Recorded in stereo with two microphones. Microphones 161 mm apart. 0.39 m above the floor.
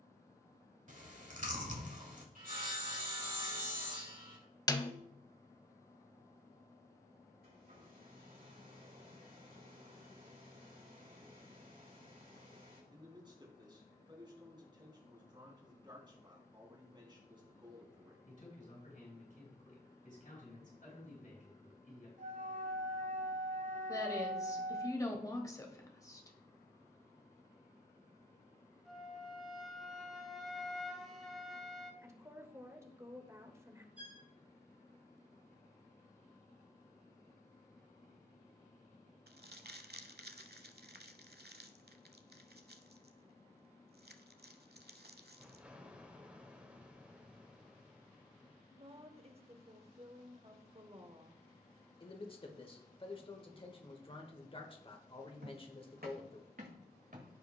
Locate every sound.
0.9 s chewing: 50° right (ahead or behind), 1.3 m
2.4 s sawing: 60° right (ahead or behind), 3.5 m
4.7 s a snare drum: 25° left (ahead or behind), 0.5 m
7.4 s a hair dryer: 65° right (ahead or behind), 4.5 m
12.9 s a man speaking: 25° right (ahead or behind), 3 m
18.3 s a man speaking: 60° left (ahead or behind), 4 m
22.2 s a flute: 55° right (ahead or behind), 0.9 m
23.9 s a woman speaking: 20° left (ahead or behind), 1.5 m
28.9 s a flute: centre (ahead or behind), 1.3 m
32.0 s a woman speaking: 20° right (ahead or behind), 1.1 m
34.0 s a violin: 50° left (ahead or behind), 3.5 m
39.3 s crumpling: 85° right, 0.6 m
45.4 s an explosion: 5° right (ahead or behind), 1.2 m
48.7 s a woman speaking: 40° right (ahead or behind), 1.0 m
52.0 s a man speaking: 35° left (ahead or behind), 1.1 m
55.4 s footsteps: 80° right, 1.8 m; by 57.3 s 60° right (ahead or behind), 3 m